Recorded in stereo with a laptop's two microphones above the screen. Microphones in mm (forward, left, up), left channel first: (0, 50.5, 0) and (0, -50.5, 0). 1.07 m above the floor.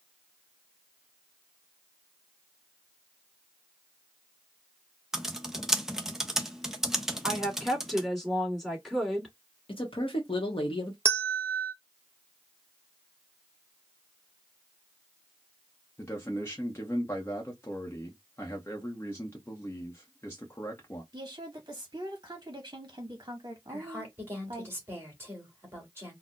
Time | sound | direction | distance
5.1 | typing on a keyboard | 5° right (ahead or behind) | 0.8 m
7.2 | a woman speaking | centre (ahead or behind) | 2.5 m
9.7 | a man speaking | 60° left (ahead or behind) | 0.8 m
11.1 | a bell | 25° right (ahead or behind) | 2 m
16.0 | a man speaking | 25° left (ahead or behind) | 0.8 m
21.1 | a woman speaking | 40° right (ahead or behind) | 0.9 m
23.7 | a woman speaking | 20° right (ahead or behind) | 2.5 m